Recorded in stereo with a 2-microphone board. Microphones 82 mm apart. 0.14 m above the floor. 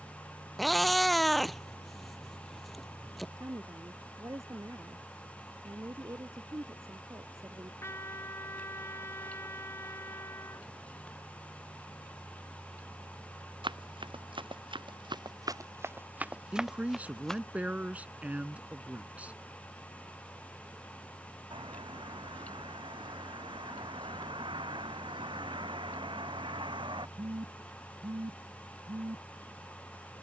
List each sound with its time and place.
0.6 s a cat meowing: centre (ahead or behind)
3.4 s a woman speaking: 40° right (ahead or behind)
7.8 s a trumpet: 35° left (ahead or behind)
13.6 s running footsteps: 75° right (ahead or behind); by 17.4 s 10° left (ahead or behind)
16.5 s a man speaking: 20° right (ahead or behind)
21.5 s a bird: 75° right (ahead or behind)
27.2 s a phone buzzing: 75° right (ahead or behind)